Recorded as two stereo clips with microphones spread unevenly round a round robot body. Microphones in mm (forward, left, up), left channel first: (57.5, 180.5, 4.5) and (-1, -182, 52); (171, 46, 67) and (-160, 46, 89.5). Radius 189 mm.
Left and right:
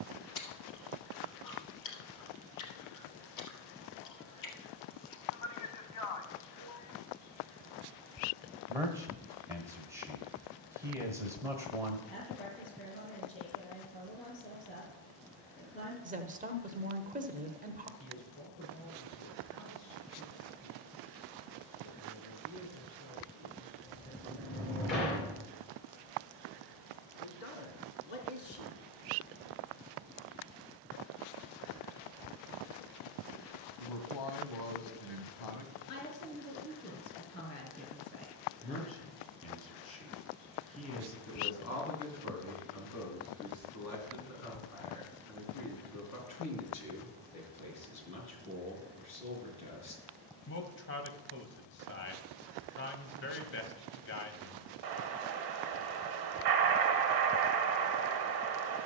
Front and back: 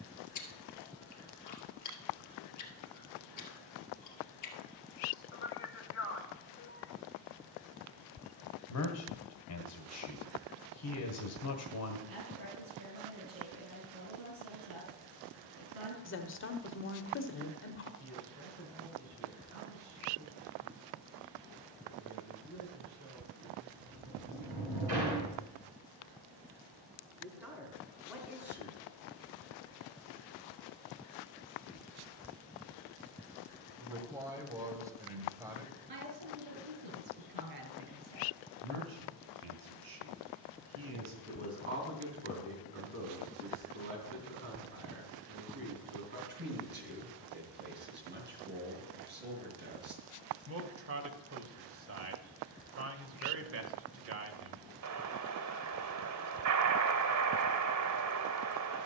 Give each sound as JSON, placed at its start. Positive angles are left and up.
{"t": 0.3, "sound": "chewing", "azimuth_deg": 40, "distance_m": 2.0}
{"t": 5.3, "sound": "a man speaking", "azimuth_deg": 50, "distance_m": 1.9}
{"t": 8.7, "sound": "a man speaking", "azimuth_deg": -10, "distance_m": 1.4}
{"t": 12.1, "sound": "a woman speaking", "azimuth_deg": 150, "distance_m": 5.0}
{"t": 16.0, "sound": "a woman speaking", "azimuth_deg": -30, "distance_m": 1.2}
{"t": 18.0, "sound": "a man speaking", "azimuth_deg": 140, "distance_m": 5.0}
{"t": 23.8, "sound": "a sliding door", "azimuth_deg": 140, "distance_m": 4.5}
{"t": 27.2, "sound": "a man speaking", "azimuth_deg": 95, "distance_m": 3.5}
{"t": 33.8, "sound": "a man speaking", "azimuth_deg": 95, "distance_m": 2.0}
{"t": 35.9, "sound": "a woman speaking", "azimuth_deg": 155, "distance_m": 4.0}
{"t": 38.6, "sound": "a man speaking", "azimuth_deg": 150, "distance_m": 5.5}
{"t": 41.3, "sound": "a man speaking", "azimuth_deg": 130, "distance_m": 4.5}
{"t": 46.3, "sound": "a man speaking", "azimuth_deg": 120, "distance_m": 4.5}
{"t": 50.5, "sound": "a man speaking", "azimuth_deg": 130, "distance_m": 1.7}
{"t": 54.8, "sound": "an explosion", "azimuth_deg": -140, "distance_m": 1.1}